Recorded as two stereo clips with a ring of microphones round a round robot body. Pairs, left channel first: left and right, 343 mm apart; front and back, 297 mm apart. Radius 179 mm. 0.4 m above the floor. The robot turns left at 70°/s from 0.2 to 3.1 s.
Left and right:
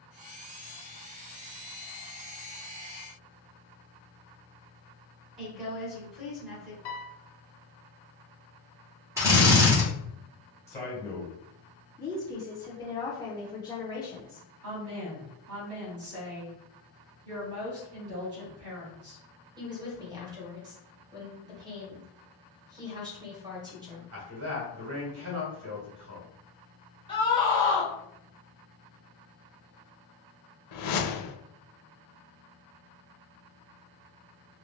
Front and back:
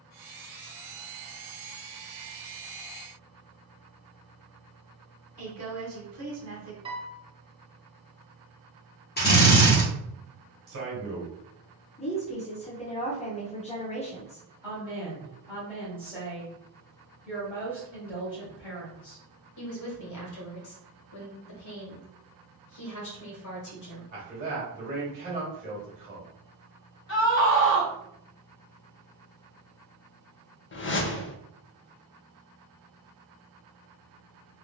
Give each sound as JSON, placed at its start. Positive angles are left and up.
{"t": 5.4, "sound": "a woman speaking", "azimuth_deg": 180, "distance_m": 1.9}
{"t": 6.8, "sound": "a piano", "azimuth_deg": 105, "distance_m": 0.9}
{"t": 9.2, "sound": "a drill", "azimuth_deg": -15, "distance_m": 1.6}
{"t": 10.7, "sound": "a man speaking", "azimuth_deg": 170, "distance_m": 2.0}
{"t": 12.0, "sound": "a woman speaking", "azimuth_deg": 30, "distance_m": 0.8}
{"t": 14.6, "sound": "a woman speaking", "azimuth_deg": -100, "distance_m": 1.6}
{"t": 19.6, "sound": "a woman speaking", "azimuth_deg": -15, "distance_m": 1.6}
{"t": 24.1, "sound": "a man speaking", "azimuth_deg": -120, "distance_m": 1.8}
{"t": 27.1, "sound": "a scream", "azimuth_deg": 20, "distance_m": 1.8}
{"t": 30.7, "sound": "a whoosh", "azimuth_deg": 55, "distance_m": 0.5}